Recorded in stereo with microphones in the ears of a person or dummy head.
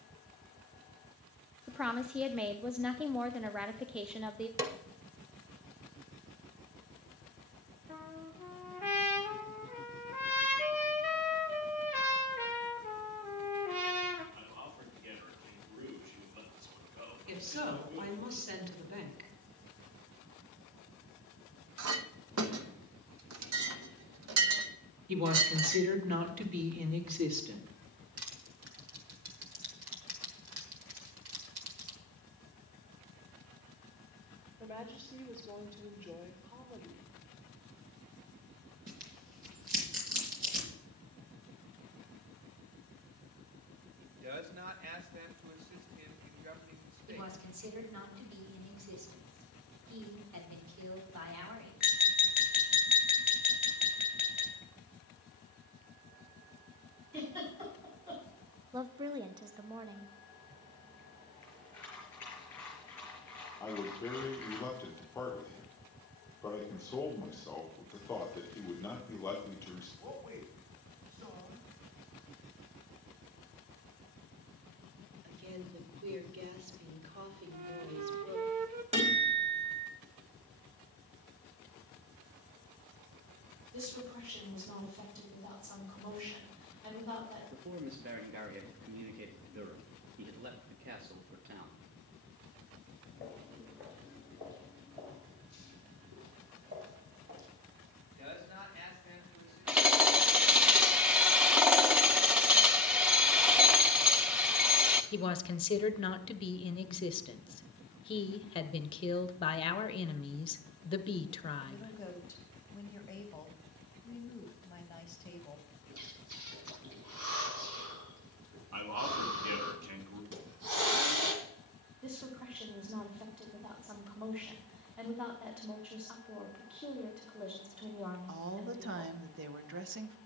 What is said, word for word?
The promise he had made was nothing more than a ratification of the If so, I must send to the bank. He was considered not to be in existence. Her Majesty was going to enjoy comedy. Does not ask them to assist him in governing the state. He was considered not to be in existence. He had been killed by our enemy. Love brilliant is the morning. I was very reluctant to part with him, but I consoled myself with the thought that he would not be likely to respond. Oh, wait, son. Again, the queer gasping, coughing noise broke. This repression was not effected without some commotion, and without that. Before Miss Berengaria had communicated to Durham, he had left the castle for town. Does not ask them to assist. He was considered not to be in existence. He had been killed by our enemies, the bee tribe. Little goat, when you're able, remove my nice table. I will offer together kangaroo. This repression was not effected without some commotion, and without that tumultuous uproar peculiar to collisions between the army. All the time that they were dressing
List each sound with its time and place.
1.7 s a woman speaking: 5° right (ahead or behind), 0.5 m
4.6 s a snare drum: 15° right (ahead or behind), 0.7 m
7.9 s a trumpet: 35° right (ahead or behind), 2.5 m
14.3 s a man speaking: 50° right (ahead or behind), 3.5 m
17.3 s a woman speaking: 45° right (ahead or behind), 3 m
21.8 s a clink: 75° right (ahead or behind), 1.0 m
25.1 s a woman speaking: 45° right (ahead or behind), 2.5 m
28.2 s crushing: 55° right (ahead or behind), 1.5 m
34.6 s a woman speaking: 10° right (ahead or behind), 1.5 m
38.9 s tearing paper: 75° right (ahead or behind), 4.5 m
44.0 s a man speaking: 45° right (ahead or behind), 1.2 m
47.1 s a woman speaking: 85° right, 5 m
51.8 s tapping: 10° right (ahead or behind), 3 m
57.1 s a giggle: 25° right (ahead or behind), 5.5 m
58.7 s a woman speaking: 20° right (ahead or behind), 0.6 m
60.4 s a rattle: 5° left (ahead or behind), 4.5 m
63.6 s a man speaking: 10° left (ahead or behind), 4.5 m
70.0 s a man speaking: 25° right (ahead or behind), 5.5 m
75.2 s a woman speaking: 55° right (ahead or behind), 3 m
77.5 s a flute: 35° right (ahead or behind), 0.6 m
78.9 s a guitar: 35° right (ahead or behind), 3.5 m
83.7 s a woman speaking: 70° right (ahead or behind), 5 m
87.5 s a man speaking: 45° right (ahead or behind), 1.0 m
93.1 s footsteps: 10° left (ahead or behind), 1.6 m; by 97.8 s 40° right (ahead or behind), 4 m
98.0 s a man speaking: 40° right (ahead or behind), 6.5 m
99.7 s hammering: 5° right (ahead or behind), 0.7 m
105.1 s a woman speaking: 30° left (ahead or behind), 0.8 m
111.7 s a woman speaking: 15° left (ahead or behind), 1.5 m
115.9 s breathing: 80° right, 6 m
118.7 s a man speaking: 85° right, 1.8 m
120.3 s a hiss: 65° right (ahead or behind), 2.5 m
122.0 s a woman speaking: 10° right (ahead or behind), 1.2 m
128.3 s a woman speaking: 60° right (ahead or behind), 0.9 m